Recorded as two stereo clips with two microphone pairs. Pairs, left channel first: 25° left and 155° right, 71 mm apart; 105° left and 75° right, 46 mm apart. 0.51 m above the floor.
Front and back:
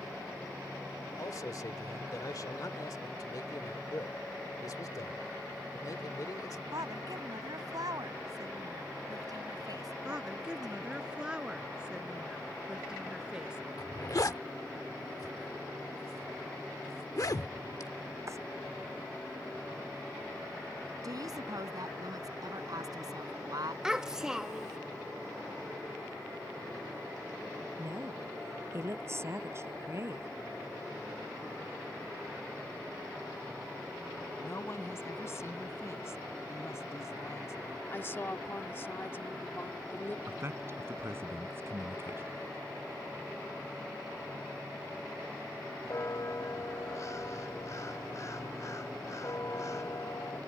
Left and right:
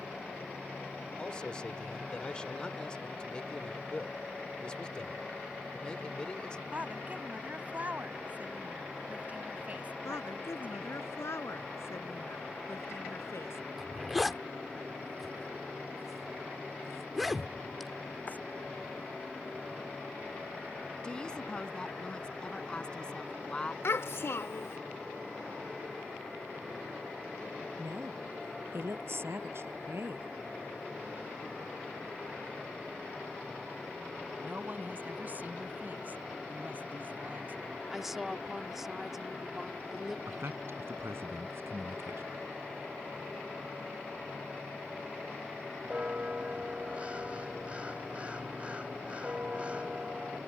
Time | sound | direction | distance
1.2 | a man speaking | 40° left | ?
6.7 | a woman speaking | 130° right | ?
10.1 | a woman speaking | 125° left | ?
13.8 | a zipper | 15° left | ?
18.3 | a drawer | 155° left | ?
21.0 | a woman speaking | 175° left | ?
23.8 | a child speaking | 125° left | ?
27.8 | a woman speaking | 105° right | ?
34.4 | a woman speaking | 25° right | ?
37.9 | a woman speaking | 5° left | ?
40.3 | a man speaking | 100° right | ?
45.8 | a bell | 15° right | ?